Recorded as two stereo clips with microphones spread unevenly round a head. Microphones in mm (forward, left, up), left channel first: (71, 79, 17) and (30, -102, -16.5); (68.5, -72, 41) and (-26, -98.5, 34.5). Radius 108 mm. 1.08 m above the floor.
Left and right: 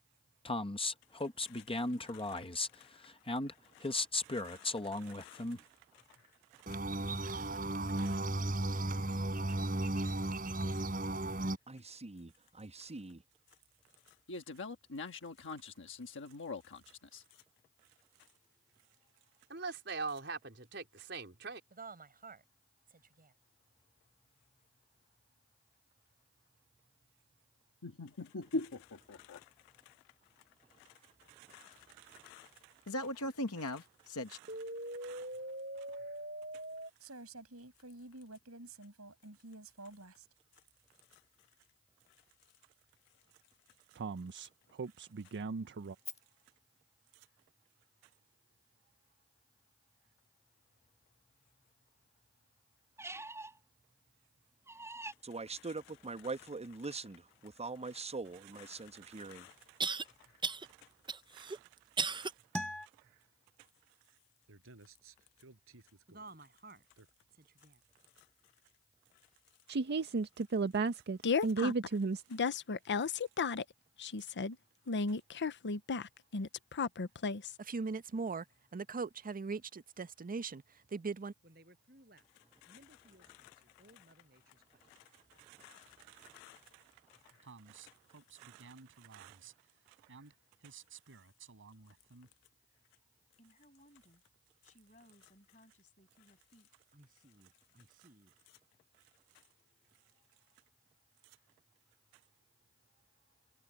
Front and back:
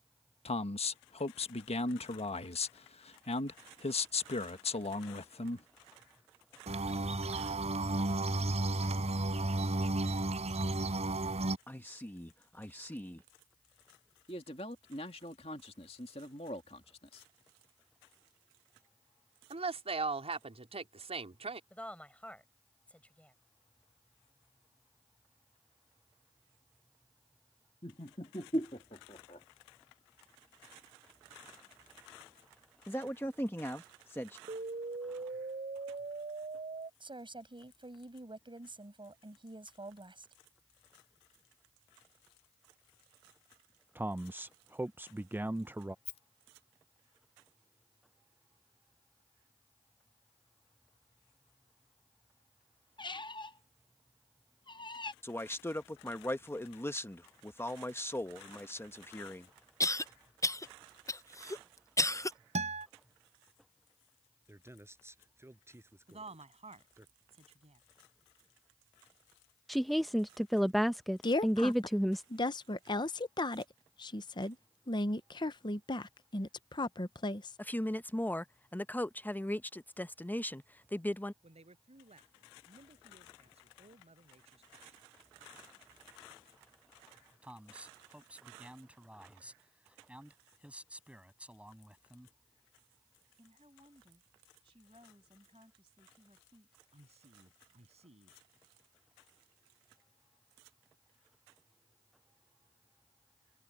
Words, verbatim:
Tom's hopes began to rise, and his spirits along with them. I see, I see. He has developed national consciousness instead of moral consciousness. Unless they all happen to take the same train. With all my heart, said Tregear. Is that what you're thinking of? Said Sir, said he, for ye be wicked and sinful, and he is full blessed. Tom's hopes began to rise. So I stood up with my rifle and listened with all my soul and my sense of hearing. Their dentists filled teeth with gold. With all my heart, They're... said Tregear. She hastened to fill a basket Dear and gave Papa, it to him. Just where Elsie thought it, she said, laying it carefully back in its proper place. A few minutes more, and the coach having reached its destination, they bid one. When they were through laughing, old Mother Nature's Tom's hopes began to rise, and his spirits along with them. In her wonder, she rose unconsciously to her feet. I see, I see.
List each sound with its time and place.
0.5 s a man speaking: 10° left
6.7 s a bird: 160° right
11.7 s a man speaking: 55° right
14.3 s a man speaking: 60° left
19.5 s a woman speaking: 145° right
21.7 s a woman speaking: 60° right
27.8 s laughter: 65° left
32.9 s a man speaking: 90° left
34.5 s an explosion: 155° right
37.0 s a woman speaking: 130° right
44.0 s a man speaking: 95° right
46.0 s a rattle: 20° left
53.0 s a squeak: 25° right
55.2 s a man speaking: 50° right
59.8 s a cough: 45° right
62.5 s a guitar: 160° left
64.5 s a man speaking: 100° right
66.1 s a woman speaking: 155° right
69.7 s a woman speaking: 75° right
71.2 s a woman speaking: 60° left
77.6 s a woman speaking: 60° right
81.4 s a man speaking: 155° right
87.4 s a man speaking: 85° right
93.4 s a woman speaking: 135° left
96.9 s a man speaking: 160° right